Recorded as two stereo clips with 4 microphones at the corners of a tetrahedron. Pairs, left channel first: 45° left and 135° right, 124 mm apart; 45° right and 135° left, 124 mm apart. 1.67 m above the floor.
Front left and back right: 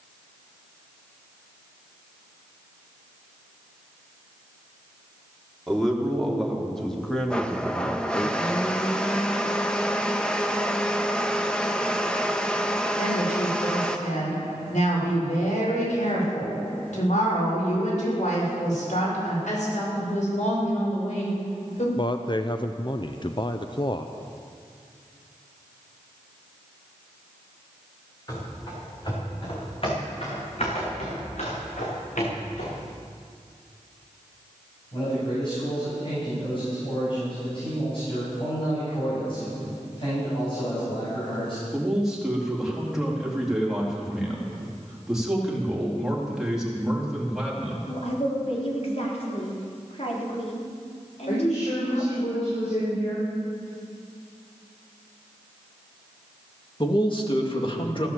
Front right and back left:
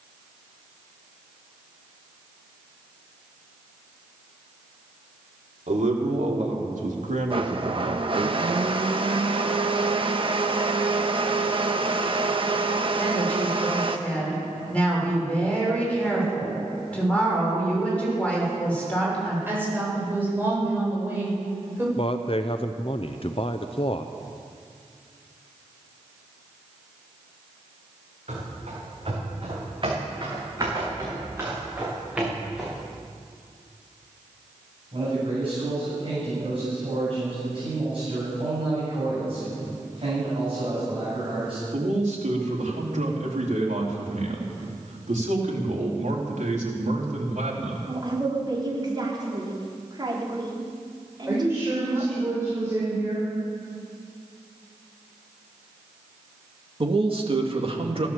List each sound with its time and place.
5.7 s a man speaking: 135° left, 3.5 m; by 8.3 s 115° left, 1.1 m
7.3 s a blender: 125° left, 1.0 m
13.0 s a woman speaking: 35° left, 6.5 m
19.5 s a woman speaking: 60° left, 6.5 m
22.0 s a man speaking: 5° right, 0.6 m
28.3 s running footsteps: 105° left, 7.5 m; by 32.8 s 45° left, 7 m
34.9 s a man speaking: 90° left, 8.5 m
41.7 s a man speaking: 140° left, 4 m
47.9 s a woman speaking: 80° left, 4 m
51.3 s a woman speaking: 65° left, 5.5 m
56.8 s a man speaking: 90° left, 2.5 m